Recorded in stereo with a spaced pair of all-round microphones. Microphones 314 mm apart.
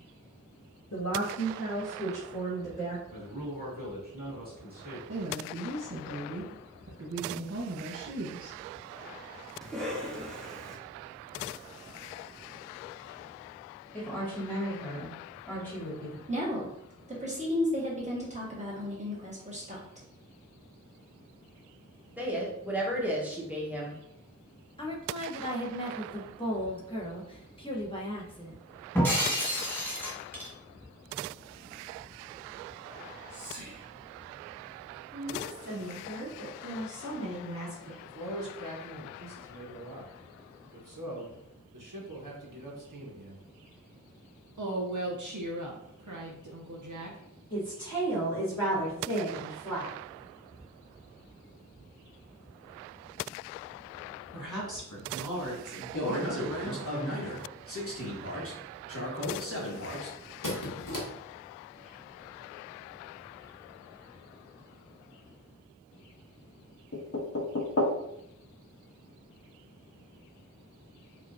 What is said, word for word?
The Lockheed House, which formed the back. By the rule of our village, none of us can stay. They must be decent, baby. If we can home in our shoes. If Archie married her, Archie would be. No. The proceedings they had begun to talk about on the inquest were stopped. Say it. Whatever it is, she bade him. I replied that I had met with the bold girl purely by accident. You must have heard that there are so many masculine. Flora's cracking the pieces made her rock. If so, the ship will have to get up steam again. Oh, well, cheer up, cried Uncle Jack. Its tail is rather thin and flat. Perhaps for yards. Yards are parts of niter, sixteen parts, charcoal, seven parts.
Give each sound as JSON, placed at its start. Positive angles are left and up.
{"t": 0.9, "sound": "a woman speaking", "side_deg": 60, "distance_m": 0.6}
{"t": 3.1, "sound": "a man speaking", "side_deg": -30, "distance_m": 1.9}
{"t": 5.1, "sound": "a woman speaking", "side_deg": -55, "distance_m": 0.7}
{"t": 9.6, "sound": "a cough", "side_deg": 0, "distance_m": 0.9}
{"t": 13.9, "sound": "a woman speaking", "side_deg": 5, "distance_m": 1.7}
{"t": 16.3, "sound": "a woman speaking", "side_deg": -20, "distance_m": 1.2}
{"t": 22.2, "sound": "a woman speaking", "side_deg": -5, "distance_m": 1.0}
{"t": 24.8, "sound": "a woman speaking", "side_deg": 15, "distance_m": 0.8}
{"t": 28.9, "sound": "breaking glass", "side_deg": 5, "distance_m": 1.1}
{"t": 32.9, "sound": "whispering", "side_deg": -50, "distance_m": 2.0}
{"t": 35.1, "sound": "a woman speaking", "side_deg": -45, "distance_m": 1.7}
{"t": 38.0, "sound": "a man speaking", "side_deg": -85, "distance_m": 1.0}
{"t": 44.6, "sound": "a woman speaking", "side_deg": -70, "distance_m": 0.6}
{"t": 47.5, "sound": "a woman speaking", "side_deg": 15, "distance_m": 2.0}
{"t": 54.3, "sound": "a woman speaking", "side_deg": 70, "distance_m": 1.6}
{"t": 55.9, "sound": "a man speaking", "side_deg": 45, "distance_m": 1.3}
{"t": 60.4, "sound": "a squeak", "side_deg": 75, "distance_m": 0.8}
{"t": 66.9, "sound": "knocking", "side_deg": 50, "distance_m": 0.5}